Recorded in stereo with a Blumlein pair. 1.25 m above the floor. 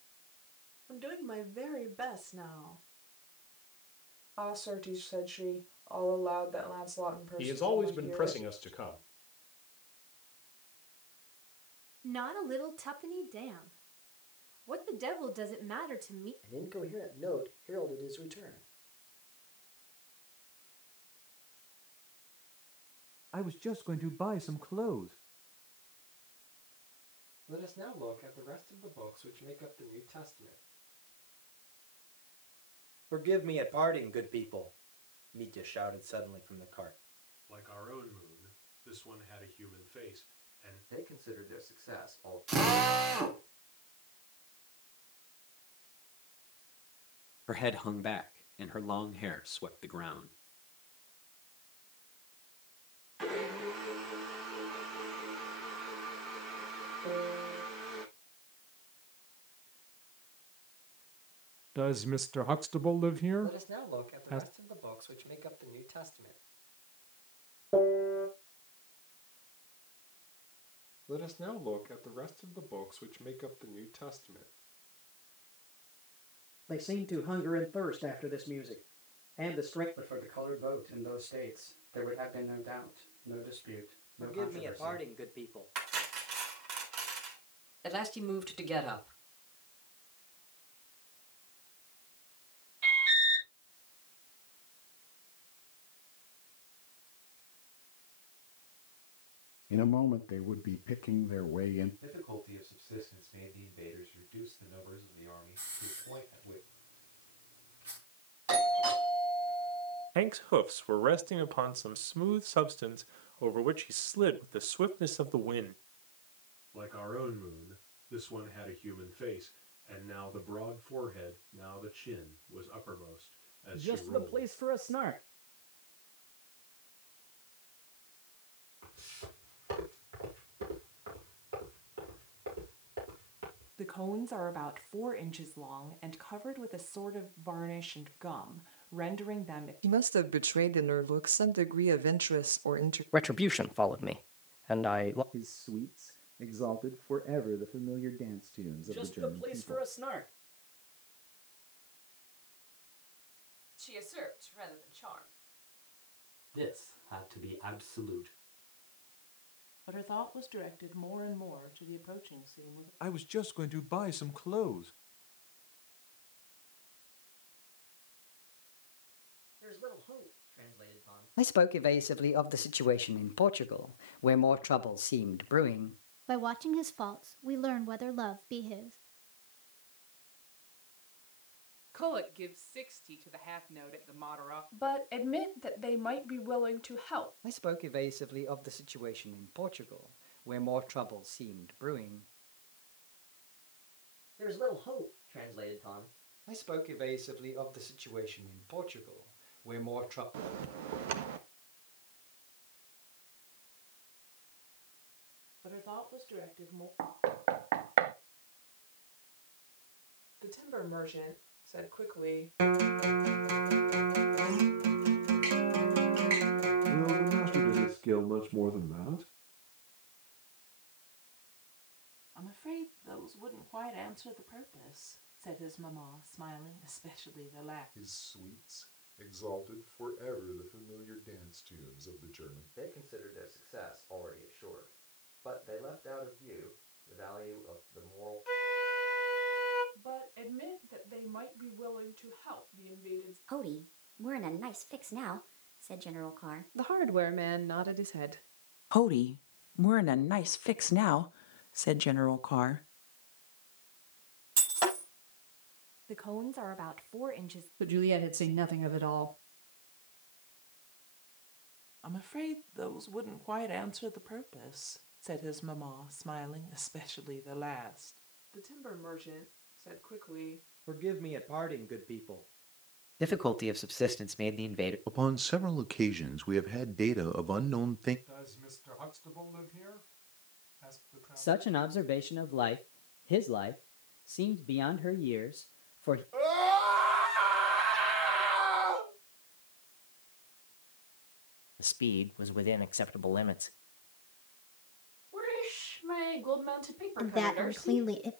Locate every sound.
0.9 s a woman speaking: 20° right, 4.5 m
4.4 s a woman speaking: 10° right, 5.5 m
7.4 s a man speaking: 30° left, 2.5 m
12.0 s a woman speaking: 35° right, 3 m
16.4 s a man speaking: 10° left, 3.5 m
23.3 s a man speaking: 10° right, 1.0 m
27.5 s a man speaking: 40° right, 7.5 m
33.1 s a man speaking: 55° right, 2.5 m
37.5 s a man speaking: 15° right, 7 m
40.9 s a man speaking: 55° right, 7 m
42.5 s a drill: 25° right, 4 m
47.5 s a man speaking: 25° left, 1.4 m
53.2 s a blender: 25° right, 7 m
57.0 s a piano: 40° right, 6 m
61.8 s a woman speaking: 20° right, 1.1 m
63.4 s a man speaking: 65° right, 3 m
67.7 s a piano: 10° right, 8.5 m
71.1 s a man speaking: 5° left, 2.5 m
76.7 s a man speaking: 5° left, 2 m
80.0 s a man speaking: 55° right, 5.5 m
84.2 s a man speaking: straight ahead, 3 m
85.8 s cutlery clinking: 35° right, 3.5 m
87.8 s a man speaking: 10° right, 5 m
92.8 s an alarm: 45° right, 8.5 m
99.7 s a man speaking: 55° left, 0.8 m
102.0 s a man speaking: 65° right, 5.5 m
105.6 s a hiss: 70° right, 7 m
108.5 s a doorbell: 55° right, 10 m
110.2 s a man speaking: 55° right, 0.9 m
116.7 s a man speaking: 30° right, 8 m
123.7 s a man speaking: 50° right, 0.8 m
128.8 s footsteps: 65° right, 7.5 m
133.8 s a woman speaking: 20° right, 2.5 m
139.8 s a woman speaking: 70° right, 0.7 m
143.1 s a man speaking: 10° left, 0.8 m
145.3 s a man speaking: 30° right, 1.2 m
148.8 s a man speaking: 15° right, 6 m
153.8 s a woman speaking: 10° right, 6.5 m
156.5 s a man speaking: 55° right, 7 m
159.9 s a woman speaking: 60° left, 2.0 m
163.0 s a man speaking: 40° left, 1.1 m
169.6 s a man speaking: 60° right, 6.5 m
171.4 s a man speaking: 60° left, 0.8 m
176.3 s a woman speaking: 35° right, 0.9 m
181.9 s a woman speaking: 40° right, 2.5 m
184.7 s a woman speaking: 15° left, 3.5 m
187.4 s a man speaking: 45° right, 1.0 m
194.4 s a man speaking: 30° right, 6.5 m
196.5 s a man speaking: 40° right, 4.5 m
200.3 s a bell: 55° right, 1.1 m
205.6 s a woman speaking: 60° right, 3 m
207.0 s knocking: 55° right, 0.6 m
210.4 s a woman speaking: 65° right, 4.5 m
212.6 s a guitar: 55° right, 3 m
216.9 s a man speaking: 40° right, 1.7 m
222.3 s a woman speaking: 25° right, 8.5 m
227.9 s a man speaking: straight ahead, 4.5 m
232.8 s a man speaking: 5° right, 5 m
238.5 s a flute: 25° left, 2 m
239.9 s a woman speaking: 60° right, 6 m
243.5 s a woman speaking: 30° right, 2.5 m
246.8 s a woman speaking: 65° right, 0.9 m
248.9 s a woman speaking: 50° left, 0.7 m
254.6 s breaking glass: 50° right, 9.5 m
256.1 s a woman speaking: 40° right, 1.6 m
257.8 s a woman speaking: 60° right, 0.9 m
262.0 s a woman speaking: 10° right, 2 m
268.5 s a woman speaking: 20° right, 7 m
270.9 s a man speaking: 25° right, 1.6 m
273.2 s a man speaking: straight ahead, 1.3 m
275.1 s a man speaking: 20° right, 1.2 m
278.3 s a woman speaking: 10° right, 7 m
281.4 s a man speaking: 50° left, 0.7 m
286.3 s a scream: 25° right, 6 m
291.8 s a man speaking: 65° left, 0.6 m
295.3 s a woman speaking: 50° right, 6.5 m
297.2 s a woman speaking: 10° left, 2.5 m